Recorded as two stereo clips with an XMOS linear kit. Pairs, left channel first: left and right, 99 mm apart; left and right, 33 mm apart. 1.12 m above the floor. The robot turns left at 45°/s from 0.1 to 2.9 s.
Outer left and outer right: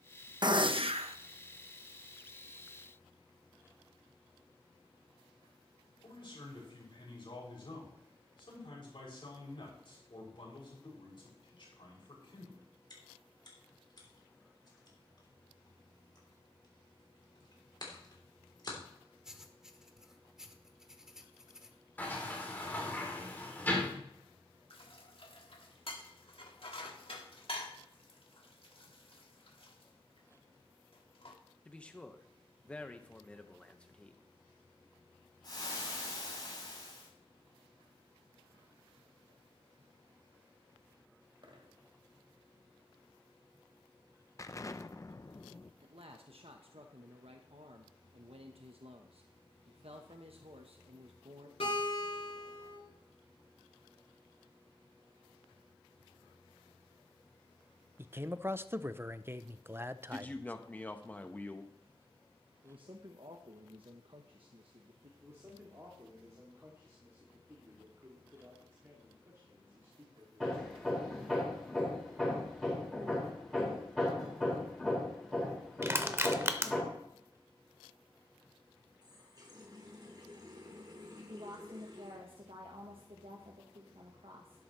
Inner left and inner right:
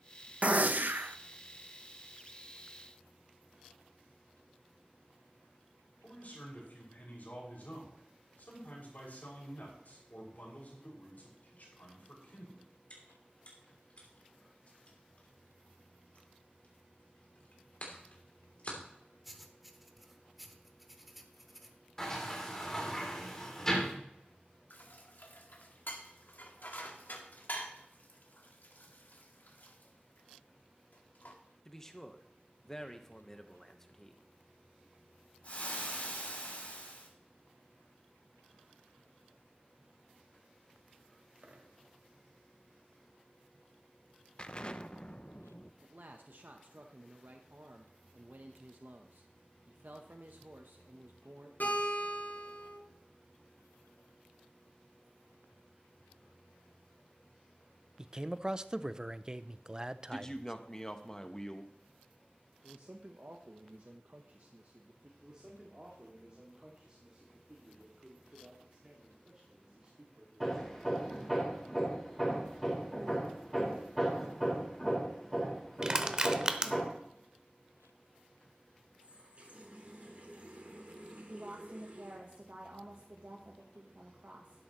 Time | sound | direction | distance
0.4 | a gunshot | 50° right | 0.6 m
6.0 | a man speaking | 55° left (ahead or behind) | 6 m
12.9 | chewing | 45° left (ahead or behind) | 3 m
19.2 | writing | 5° right (ahead or behind) | 1.1 m
22.0 | a sliding door | 20° left (ahead or behind) | 2.5 m
24.7 | dishes clattering | 65° left (ahead or behind) | 1.7 m
31.6 | a man speaking | 10° left (ahead or behind) | 1.1 m
35.4 | frying | 45° left (ahead or behind) | 6 m
41.4 | a dropped coin | 60° right (ahead or behind) | 2 m
44.4 | an explosion | 35° left (ahead or behind) | 0.6 m
45.8 | a man speaking | 75° right (ahead or behind) | 1.0 m
51.6 | a guitar | 70° left (ahead or behind) | 5 m
58.0 | a man speaking | 25° right (ahead or behind) | 0.5 m
60.1 | a man speaking | 15° left (ahead or behind) | 1.1 m
62.6 | a man speaking | 60° right (ahead or behind) | 1.1 m
65.2 | a man speaking | 30° right (ahead or behind) | 2.5 m
70.4 | hammering | 5° left (ahead or behind) | 4 m
75.8 | crushing | 25° right (ahead or behind) | 0.9 m
79.0 | a running tap | 45° right (ahead or behind) | 2.5 m
81.2 | a woman speaking | 65° right (ahead or behind) | 1.3 m